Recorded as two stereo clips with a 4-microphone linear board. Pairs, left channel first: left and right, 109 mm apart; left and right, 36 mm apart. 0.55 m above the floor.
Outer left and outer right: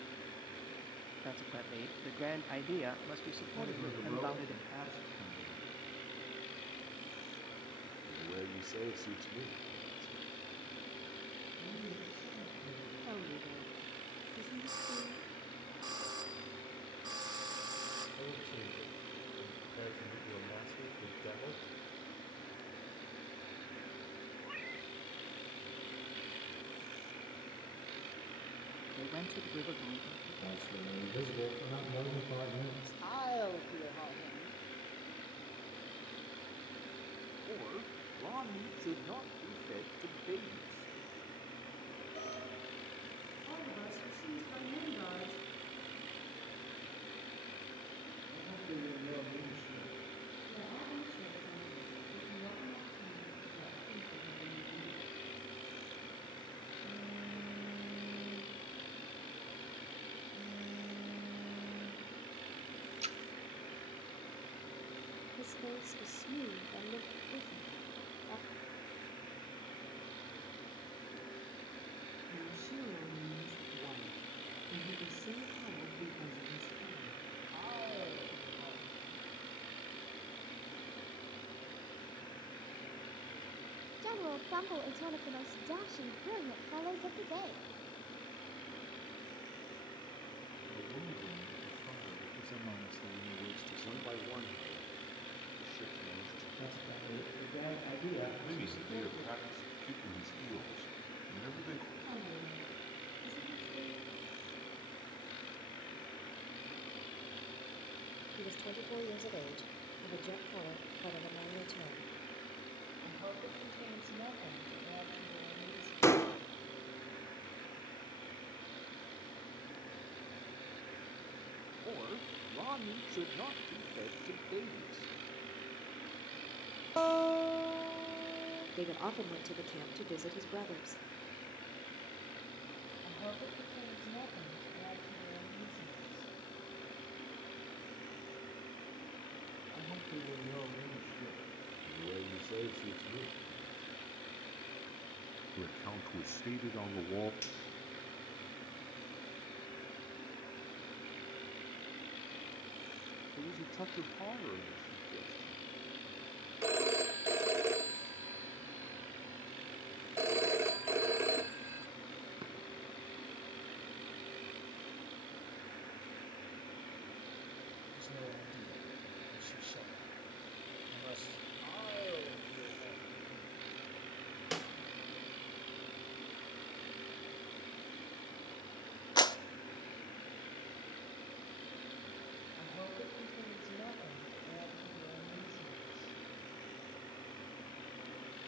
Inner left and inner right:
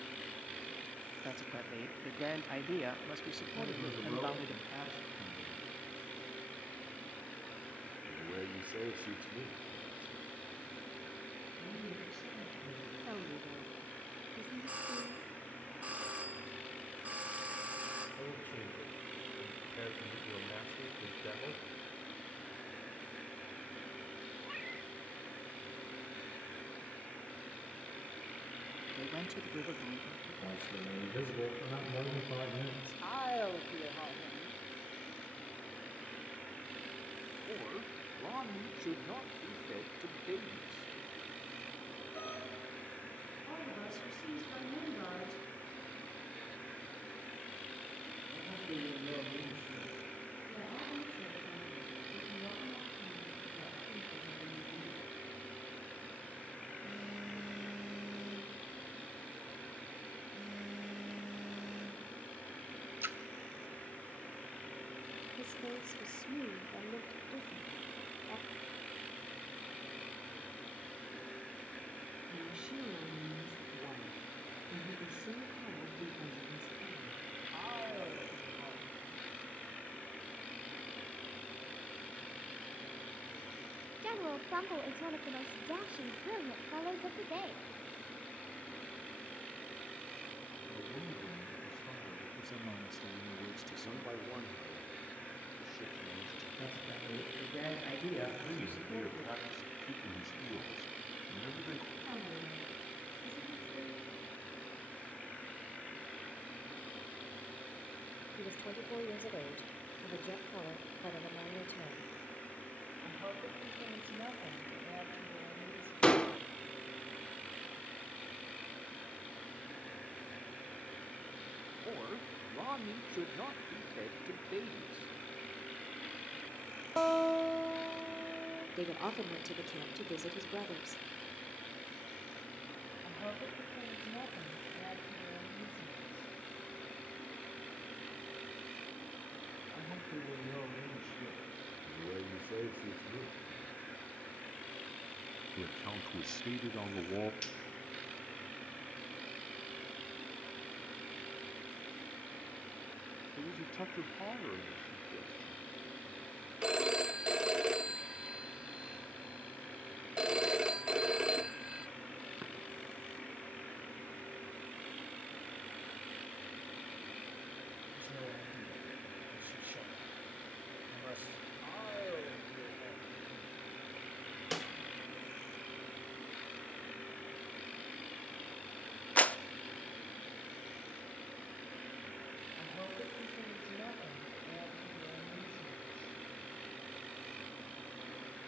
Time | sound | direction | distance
1.2 | a man speaking | 10° right (ahead or behind) | 0.6 m
3.5 | a man speaking | 25° right (ahead or behind) | 4 m
8.1 | a man speaking | 40° right (ahead or behind) | 1.8 m
11.6 | a woman speaking | 15° left (ahead or behind) | 5.5 m
13.0 | a woman speaking | 40° right (ahead or behind) | 1.3 m
14.7 | a doorbell | 40° right (ahead or behind) | 3 m
18.2 | a man speaking | 55° left (ahead or behind) | 2.5 m
24.4 | a cat meowing | 5° right (ahead or behind) | 1.1 m
29.0 | a woman speaking | 15° right (ahead or behind) | 0.8 m
30.3 | a man speaking | 60° left (ahead or behind) | 5 m
33.0 | a man speaking | 40° left (ahead or behind) | 1.0 m
37.5 | a man speaking | 25° right (ahead or behind) | 1.4 m
42.1 | a doorbell | 65° left (ahead or behind) | 9.5 m
43.5 | a woman speaking | 25° left (ahead or behind) | 6.5 m
48.3 | a man speaking | 75° right (ahead or behind) | 7.5 m
50.5 | a woman speaking | 35° left (ahead or behind) | 10 m
56.8 | a phone buzzing | 10° right (ahead or behind) | 4.5 m
63.0 | a splash | 80° right | 1.5 m
65.4 | a woman speaking | 25° left (ahead or behind) | 1.5 m
72.3 | a woman speaking | 25° right (ahead or behind) | 1.6 m
77.5 | a man speaking | 70° right (ahead or behind) | 4.5 m
84.0 | a woman speaking | 35° right (ahead or behind) | 1.1 m
90.7 | a man speaking | 15° left (ahead or behind) | 5 m
92.4 | a man speaking | 10° left (ahead or behind) | 1.3 m
93.8 | a man speaking | centre (ahead or behind) | 1.8 m
96.6 | a man speaking | 50° left (ahead or behind) | 7 m
98.3 | a man speaking | 5° right (ahead or behind) | 4 m
102.0 | a woman speaking | 60° right (ahead or behind) | 6 m
108.4 | a woman speaking | 50° left (ahead or behind) | 1.6 m
113.0 | a woman speaking | 65° right (ahead or behind) | 3.5 m
116.0 | a door slam | 25° left (ahead or behind) | 0.8 m
121.8 | a man speaking | 35° right (ahead or behind) | 1.0 m
127.0 | a guitar | 5° left (ahead or behind) | 1.1 m
128.8 | a woman speaking | 5° right (ahead or behind) | 1.6 m
133.0 | a woman speaking | 50° left (ahead or behind) | 2.5 m
139.7 | a man speaking | 20° left (ahead or behind) | 4 m
141.8 | a man speaking | 50° right (ahead or behind) | 1.7 m
145.6 | a man speaking | 20° left (ahead or behind) | 0.8 m
147.4 | frying | 20° left (ahead or behind) | 3 m
153.4 | a man speaking | 30° left (ahead or behind) | 0.8 m
156.6 | a phone ringing | 25° right (ahead or behind) | 0.6 m
162.4 | tapping | 45° right (ahead or behind) | 4.5 m
167.9 | a man speaking | 55° right (ahead or behind) | 3 m
171.6 | a man speaking | 40° left (ahead or behind) | 3 m
174.5 | a snare drum | centre (ahead or behind) | 1.9 m
179.2 | a clap | 40° left (ahead or behind) | 0.6 m
182.6 | a woman speaking | 35° left (ahead or behind) | 3 m